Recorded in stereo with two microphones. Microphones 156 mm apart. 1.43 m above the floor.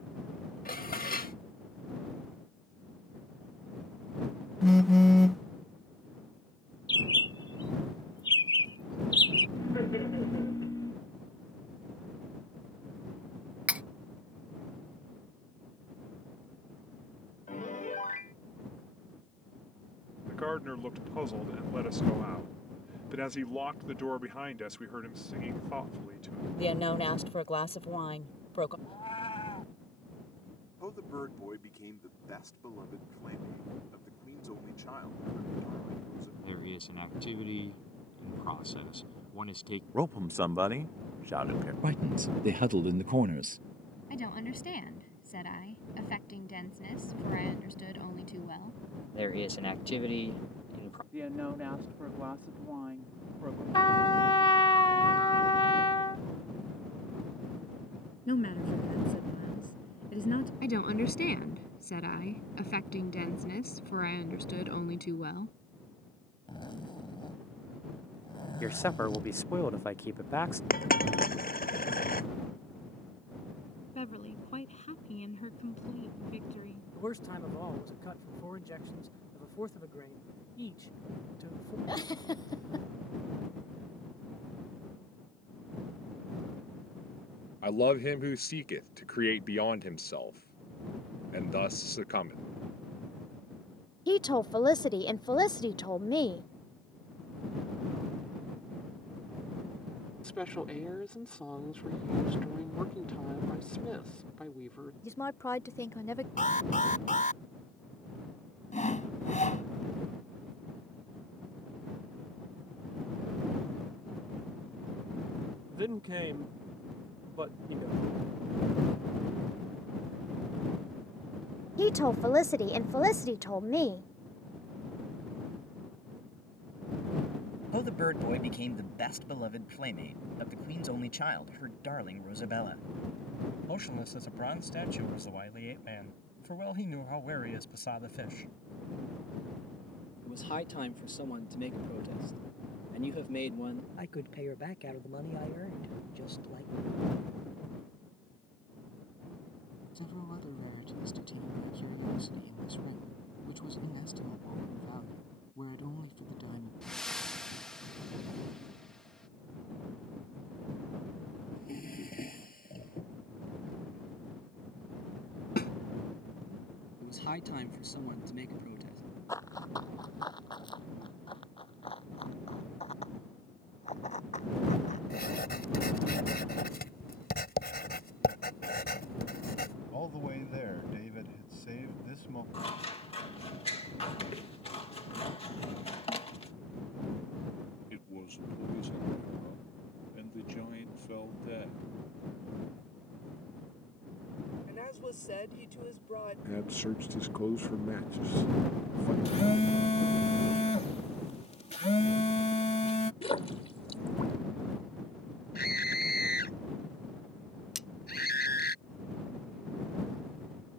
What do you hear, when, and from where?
0.7 s dishes clattering: 70° left (ahead or behind)
4.6 s a phone buzzing: centre (ahead or behind)
6.9 s a bird: 25° left (ahead or behind)
9.6 s laughter: 25° left (ahead or behind)
13.7 s cutlery clinking: 10° right (ahead or behind)
17.5 s a piano: 55° left (ahead or behind)
20.3 s a man speaking: 5° right (ahead or behind)
26.6 s a woman speaking: 40° left (ahead or behind)
28.9 s a cat meowing: 35° left (ahead or behind)
30.8 s a man speaking: 20° left (ahead or behind)
36.4 s a man speaking: 35° left (ahead or behind)
39.9 s a man speaking: 15° right (ahead or behind)
41.8 s a man speaking: 60° right (ahead or behind)
44.1 s a woman speaking: 65° left (ahead or behind)
49.1 s a man speaking: 35° left (ahead or behind)
51.1 s a woman speaking: 10° right (ahead or behind)
53.7 s a trumpet: 30° left (ahead or behind)
58.3 s a woman speaking: 60° left (ahead or behind)
60.6 s a woman speaking: 85° left
66.5 s a zipper: 30° left (ahead or behind)
68.6 s a man speaking: 15° left (ahead or behind)
70.7 s a dropped coin: 70° left (ahead or behind)
74.0 s a woman speaking: 45° left (ahead or behind)
77.0 s a man speaking: 25° left (ahead or behind)
81.9 s a giggle: 25° left (ahead or behind)
87.6 s a man speaking: 80° left
94.1 s a woman speaking: 25° left (ahead or behind)
100.2 s a woman speaking: 5° left (ahead or behind)
105.0 s a woman speaking: 15° left (ahead or behind)
106.4 s an alarm: 55° left (ahead or behind)
108.7 s sawing: 50° left (ahead or behind)
115.7 s a man speaking: 30° right (ahead or behind)
121.8 s a woman speaking: 20° left (ahead or behind)
127.7 s a man speaking: 70° left (ahead or behind)
133.7 s a man speaking: 80° left
140.2 s a man speaking: 55° left (ahead or behind)
144.0 s a man speaking: 80° left
149.9 s a man speaking: 35° left (ahead or behind)
156.8 s breathing: 5° left (ahead or behind)
161.5 s a drawer: 65° left (ahead or behind)
165.6 s a snare drum: 85° left
167.0 s a man speaking: 80° left
169.3 s running footsteps: 20° left (ahead or behind); by 175.0 s 50° left (ahead or behind)
175.1 s writing: 85° left
179.9 s a man speaking: 60° left (ahead or behind)
182.5 s scissors: 40° left (ahead or behind)
187.9 s a man speaking: 80° left
194.7 s a woman speaking: 55° left (ahead or behind)
196.4 s a man speaking: 15° left (ahead or behind)
199.2 s a phone buzzing: 45° left (ahead or behind)
203.2 s a splash: 40° left (ahead or behind)
205.6 s a scream: 90° left
207.8 s cutlery clinking: centre (ahead or behind)